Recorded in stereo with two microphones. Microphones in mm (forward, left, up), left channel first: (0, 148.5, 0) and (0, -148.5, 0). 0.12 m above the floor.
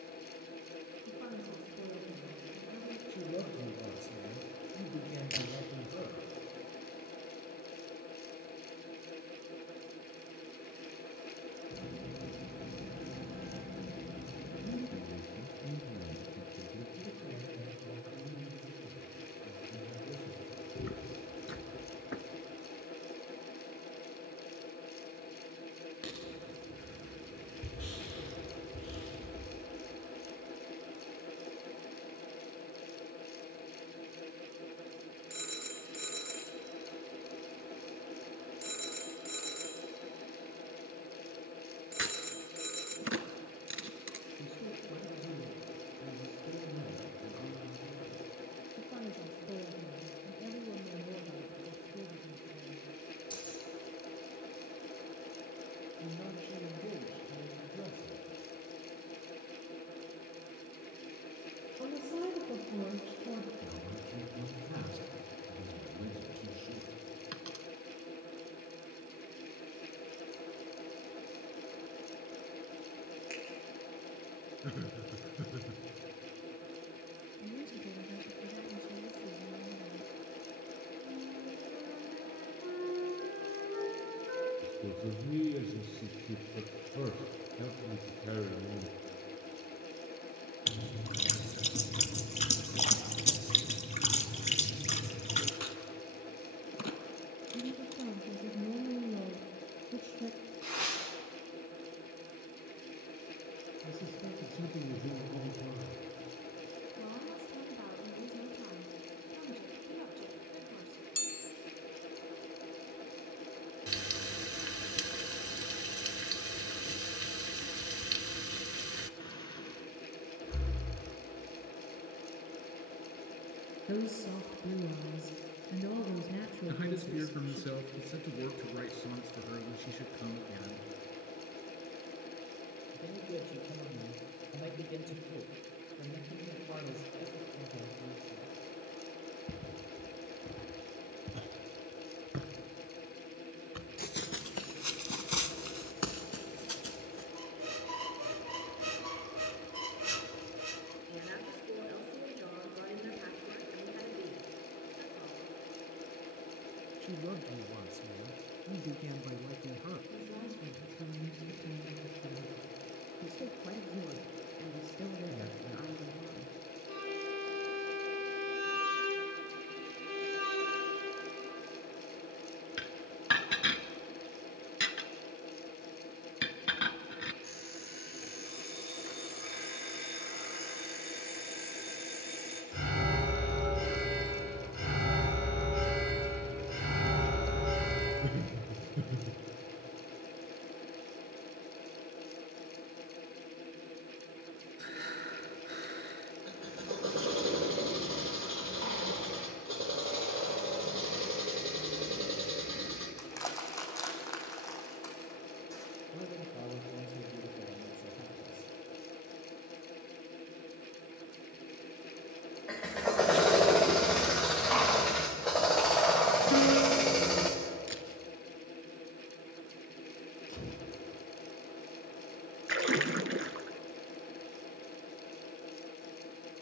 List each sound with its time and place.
1.1 s a woman speaking: 75° left (ahead or behind), 6.5 m
3.1 s a man speaking: 35° left (ahead or behind), 3.5 m
5.3 s a camera shutter: 30° left (ahead or behind), 2.5 m
11.7 s a phone buzzing: 45° left (ahead or behind), 5.5 m
14.9 s a man speaking: 35° left (ahead or behind), 2.5 m
17.0 s a man speaking: 35° left (ahead or behind), 8.5 m
20.8 s footsteps: 50° left (ahead or behind), 0.6 m; by 22.7 s 40° left (ahead or behind), 2 m
26.0 s writing: 50° left (ahead or behind), 9.5 m
35.3 s a phone ringing: 35° right (ahead or behind), 1.2 m
42.0 s a crack: 45° right (ahead or behind), 1.7 m
44.4 s a woman speaking: 65° left (ahead or behind), 3.5 m
48.8 s a woman speaking: 10° left (ahead or behind), 2.5 m
53.3 s keys jangling: 15° left (ahead or behind), 4 m
56.0 s a man speaking: 5° left (ahead or behind), 4 m
61.8 s a woman speaking: 5° left (ahead or behind), 3 m
63.6 s a man speaking: 50° right (ahead or behind), 4 m
67.3 s a dropped coin: 50° right (ahead or behind), 1.0 m
73.3 s a finger snap: 30° left (ahead or behind), 6 m
74.6 s laughter: 5° right (ahead or behind), 1.6 m
77.4 s a woman speaking: 30° left (ahead or behind), 2.5 m
81.0 s a flute: 50° right (ahead or behind), 8 m
84.6 s a man speaking: 20° left (ahead or behind), 2.5 m
90.7 s a splash: 25° left (ahead or behind), 1.3 m
95.6 s a crack: 65° left (ahead or behind), 1.8 m
97.5 s a woman speaking: 10° left (ahead or behind), 2 m
100.6 s tearing paper: 75° left (ahead or behind), 6.5 m
103.8 s a man speaking: 45° left (ahead or behind), 3 m
107.0 s a woman speaking: 65° left (ahead or behind), 4 m
111.2 s a chime: 30° left (ahead or behind), 0.6 m
113.9 s frying: 50° right (ahead or behind), 0.8 m
119.2 s breathing: 15° left (ahead or behind), 0.5 m
123.9 s a woman speaking: 45° left (ahead or behind), 2 m
126.7 s a man speaking: 40° left (ahead or behind), 2 m
132.9 s a man speaking: 35° left (ahead or behind), 4 m
139.5 s footsteps: 50° left (ahead or behind), 1.3 m; by 143.9 s 65° right (ahead or behind), 2.5 m
144.0 s running footsteps: 30° left (ahead or behind), 1.4 m; by 147.2 s 45° left (ahead or behind), 3 m
147.3 s a squeak: 65° right (ahead or behind), 1.1 m
151.1 s a woman speaking: 50° right (ahead or behind), 2.5 m
157.0 s a man speaking: 20° right (ahead or behind), 1.1 m
160.1 s a woman speaking: 35° left (ahead or behind), 5 m
163.2 s a woman speaking: 10° left (ahead or behind), 2 m
166.9 s a violin: 65° left (ahead or behind), 4.5 m
172.8 s dishes clattering: 45° left (ahead or behind), 1.0 m
177.4 s an alarm clock: 35° left (ahead or behind), 3.5 m
182.7 s an alarm: 70° left (ahead or behind), 8.5 m
188.2 s laughter: 30° right (ahead or behind), 2 m
194.8 s breathing: 35° right (ahead or behind), 0.8 m
196.4 s a drill: 45° right (ahead or behind), 4.5 m
203.2 s crushing: 10° left (ahead or behind), 4 m
206.1 s a man speaking: 15° left (ahead or behind), 3 m
212.7 s a drill: centre (ahead or behind), 5 m
216.5 s a piano: 60° left (ahead or behind), 2 m
217.9 s a camera shutter: 40° right (ahead or behind), 2.5 m
220.5 s a gunshot: 25° left (ahead or behind), 2.5 m
222.7 s a splash: 45° right (ahead or behind), 0.9 m